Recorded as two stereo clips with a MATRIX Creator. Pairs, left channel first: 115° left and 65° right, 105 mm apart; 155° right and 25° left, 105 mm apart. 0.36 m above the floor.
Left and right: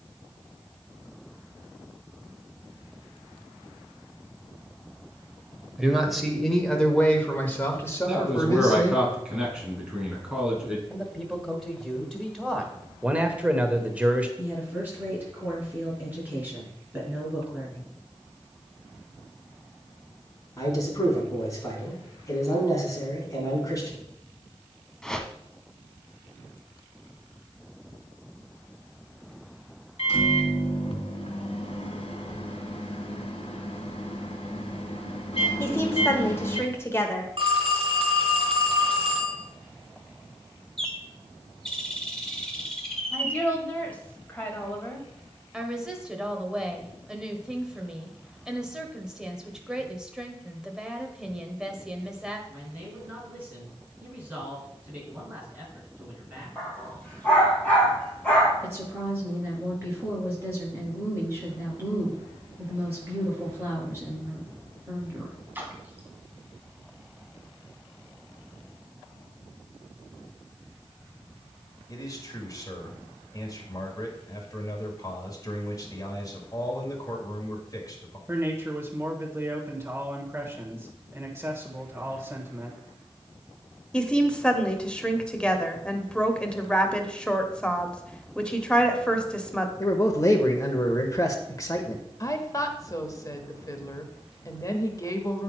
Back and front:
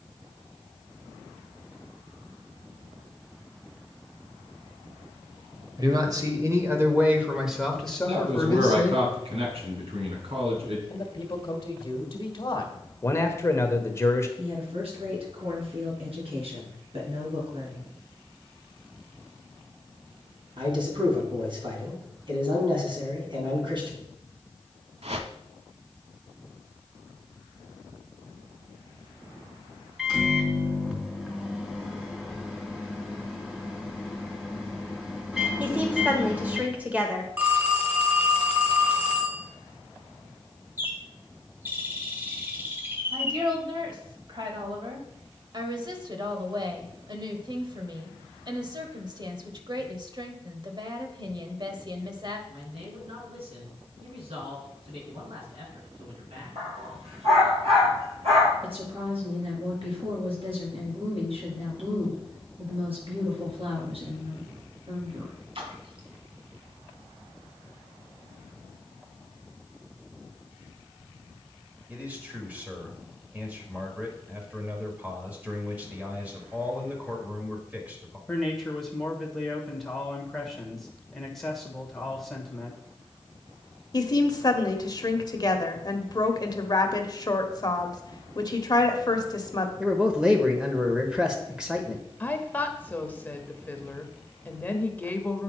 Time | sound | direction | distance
5.8 | a man speaking | 15° left | 1.6 m
8.1 | a man speaking | 15° left | 3 m
10.9 | a man speaking | 150° right | 1.6 m
13.0 | a man speaking | 130° right | 1.0 m
14.4 | a woman speaking | 5° left | 4 m
20.6 | a man speaking | 55° left | 2.5 m
25.0 | a whoosh | 30° left | 0.7 m
30.0 | a microwave | 105° left | 2.5 m
35.6 | a woman speaking | 80° left | 1.4 m
37.4 | a phone ringing | 45° right | 2.5 m
40.8 | a bird | 40° left | 1.4 m
43.1 | a woman speaking | 40° left | 1.7 m
45.5 | a woman speaking | 15° left | 1.3 m
52.5 | a man speaking | 5° left | 5 m
56.5 | a dog barking | 30° left | 4 m
58.6 | a woman speaking | straight ahead | 4.5 m
65.5 | a splash | 5° left | 1.8 m
71.9 | a man speaking | 90° left | 1.8 m
78.3 | a man speaking | 70° right | 1.3 m
83.9 | a woman speaking | 175° right | 1.1 m
89.8 | a man speaking | 95° left | 0.9 m
92.2 | a woman speaking | 140° left | 1.0 m